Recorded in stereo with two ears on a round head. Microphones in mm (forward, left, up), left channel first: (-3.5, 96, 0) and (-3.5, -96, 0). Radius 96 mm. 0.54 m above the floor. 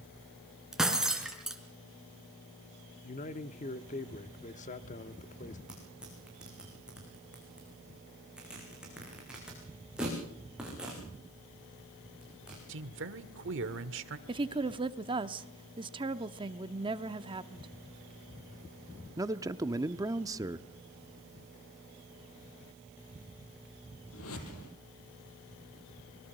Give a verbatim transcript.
Uniting here at daybreak, they sat down at the place. Seemed very queer and strange. If he could have lived with us, this terrible thing would never have happened. Another gentleman in brown, sir.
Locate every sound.
0.7 s breaking glass: centre (ahead or behind), 3 m
3.0 s a man speaking: 35° left (ahead or behind), 0.9 m
5.7 s tearing paper: 5° right (ahead or behind), 7.5 m
12.7 s a man speaking: 60° right (ahead or behind), 1.4 m
14.3 s a woman speaking: 25° right (ahead or behind), 0.8 m
19.2 s a man speaking: 15° right (ahead or behind), 0.7 m
24.1 s a whoosh: 75° left (ahead or behind), 3.5 m